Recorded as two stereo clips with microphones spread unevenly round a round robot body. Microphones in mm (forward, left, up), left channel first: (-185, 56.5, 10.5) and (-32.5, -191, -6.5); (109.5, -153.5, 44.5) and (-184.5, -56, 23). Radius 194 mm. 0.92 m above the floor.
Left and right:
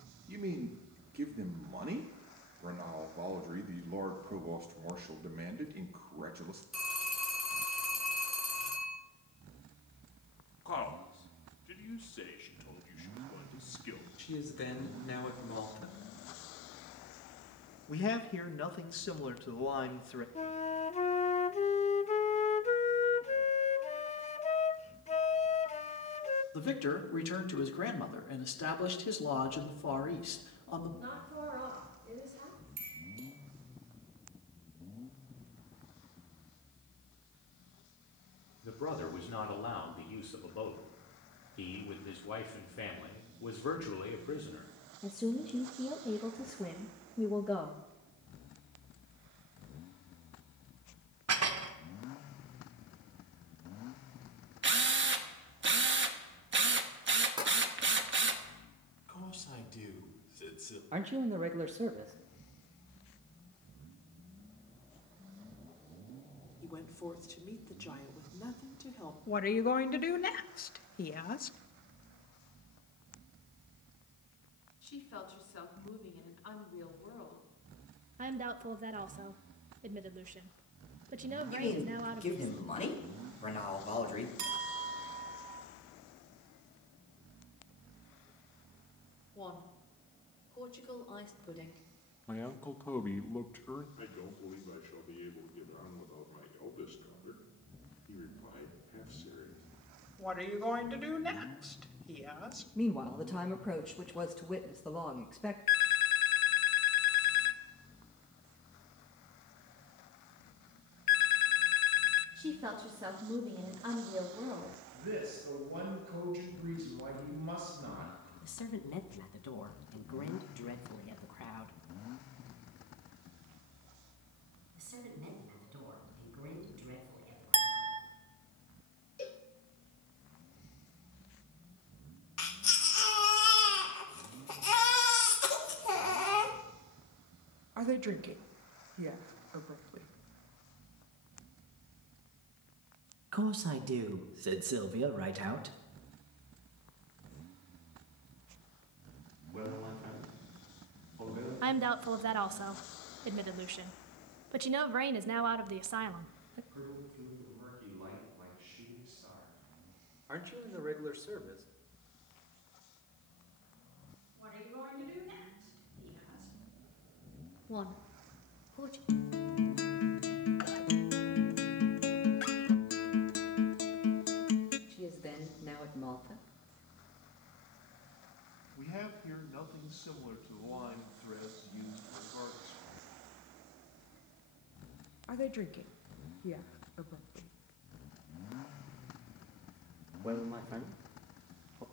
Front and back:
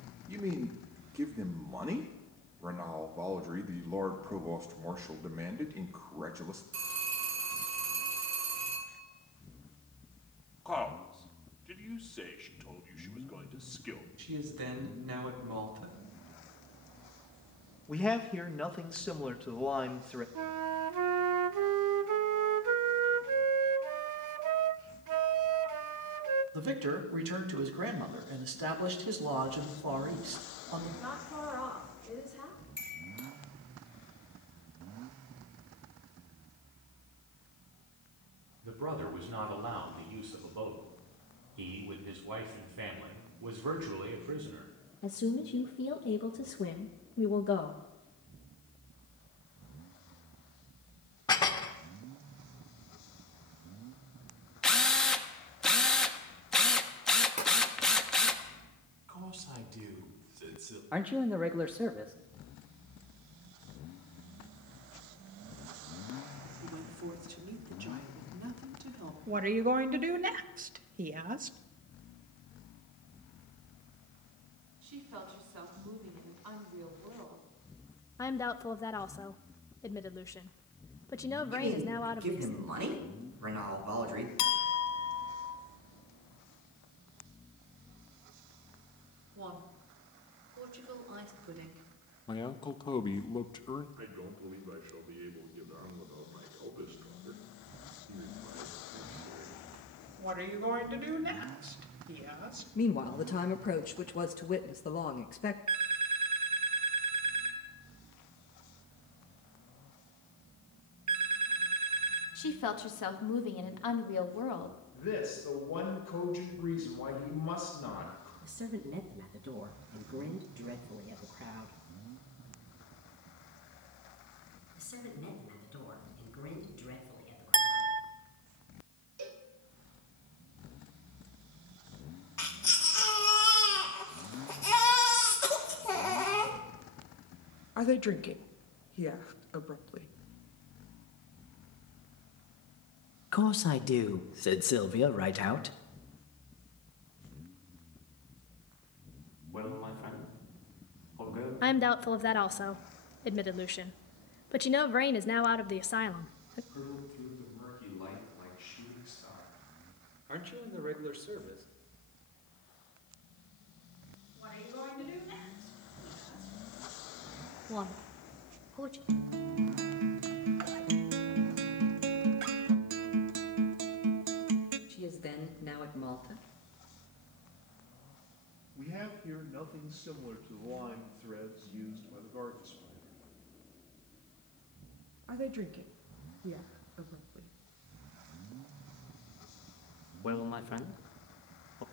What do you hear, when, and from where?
0.3 s a man speaking: 120° right, 1.3 m
6.7 s a phone ringing: 150° right, 9.5 m
10.7 s a man speaking: 75° left, 1.0 m
14.2 s a man speaking: 160° left, 5 m
17.9 s a man speaking: 70° left, 0.7 m
20.4 s a flute: 165° right, 0.6 m
26.5 s a man speaking: 150° left, 2 m
31.0 s a woman speaking: 110° right, 9.5 m
32.8 s a chime: 75° right, 5 m
38.6 s a man speaking: 155° left, 1.7 m
45.0 s a woman speaking: 30° left, 0.6 m
51.3 s dishes clattering: 95° right, 1.5 m
54.6 s a drill: 110° right, 1.3 m
57.4 s tapping: 135° right, 8.5 m
59.1 s a man speaking: 175° right, 4 m
60.9 s a man speaking: 115° right, 0.9 m
66.6 s a woman speaking: 160° right, 2 m
69.3 s a woman speaking: 150° left, 0.6 m
74.8 s a woman speaking: 160° left, 4.5 m
78.2 s a woman speaking: 100° right, 0.6 m
81.5 s a man speaking: 175° right, 5 m
84.4 s a clink: 10° right, 3 m
89.3 s a woman speaking: 165° right, 3.5 m
92.3 s a man speaking: 40° left, 0.6 m
94.0 s a man speaking: 170° right, 9 m
100.2 s a woman speaking: 150° right, 2.5 m
102.8 s a woman speaking: 30° left, 0.6 m
105.7 s a phone ringing: 110° left, 0.7 m
112.3 s a woman speaking: 20° left, 1.2 m
114.9 s a woman speaking: 45° right, 4 m
118.4 s a woman speaking: 110° left, 0.7 m
124.7 s a woman speaking: 60° right, 6 m
127.5 s a clink: 130° right, 0.9 m
129.2 s a cowbell: straight behind, 3.5 m
132.4 s a baby crying: 65° left, 0.9 m
137.8 s a woman speaking: 60° right, 1.1 m
143.3 s a man speaking: 50° right, 0.6 m
149.5 s a man speaking: 25° right, 3.5 m
151.6 s a woman speaking: 80° right, 0.7 m
156.7 s a man speaking: 50° right, 7 m
160.3 s a man speaking: 140° right, 2.5 m
164.3 s a woman speaking: 60° right, 9 m
167.7 s a woman speaking: 80° left, 0.6 m
169.1 s a guitar: 160° left, 0.6 m
174.9 s a man speaking: 40° left, 0.9 m
178.8 s a man speaking: 95° left, 1.0 m
185.3 s a woman speaking: 130° left, 0.5 m
190.2 s a man speaking: 15° left, 0.8 m